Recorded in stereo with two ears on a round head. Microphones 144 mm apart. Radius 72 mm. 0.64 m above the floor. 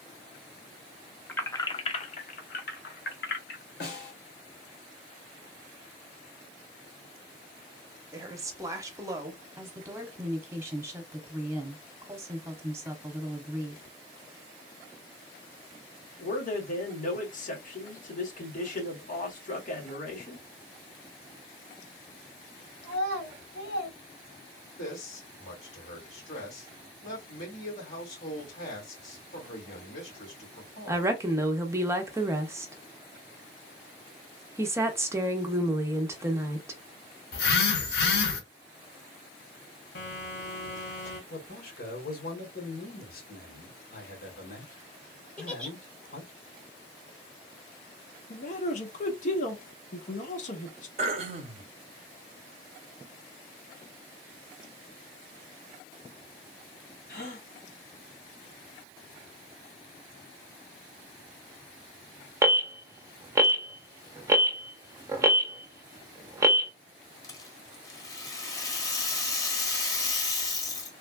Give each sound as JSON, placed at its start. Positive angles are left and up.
{"t": 1.3, "sound": "keys jangling", "side_deg": 10, "distance_m": 0.7}
{"t": 3.8, "sound": "a snare drum", "side_deg": 70, "distance_m": 1.7}
{"t": 8.1, "sound": "a woman speaking", "side_deg": -20, "distance_m": 0.8}
{"t": 9.6, "sound": "a woman speaking", "side_deg": -15, "distance_m": 1.0}
{"t": 16.2, "sound": "a man speaking", "side_deg": 50, "distance_m": 1.5}
{"t": 22.8, "sound": "a child speaking", "side_deg": 75, "distance_m": 2.0}
{"t": 24.8, "sound": "a man speaking", "side_deg": 40, "distance_m": 2.0}
{"t": 30.9, "sound": "a woman speaking", "side_deg": -15, "distance_m": 0.7}
{"t": 37.3, "sound": "a phone buzzing", "side_deg": 75, "distance_m": 1.2}
{"t": 40.0, "sound": "a phone buzzing", "side_deg": 70, "distance_m": 1.2}
{"t": 41.3, "sound": "a man speaking", "side_deg": 60, "distance_m": 1.6}
{"t": 45.4, "sound": "a giggle", "side_deg": 5, "distance_m": 1.1}
{"t": 48.3, "sound": "a man speaking", "side_deg": 50, "distance_m": 1.0}
{"t": 51.0, "sound": "throat clearing", "side_deg": -40, "distance_m": 0.6}
{"t": 57.1, "sound": "a gasp", "side_deg": 75, "distance_m": 2.5}
{"t": 62.4, "sound": "an alarm", "side_deg": -20, "distance_m": 0.7}
{"t": 67.2, "sound": "a rattle", "side_deg": 20, "distance_m": 0.9}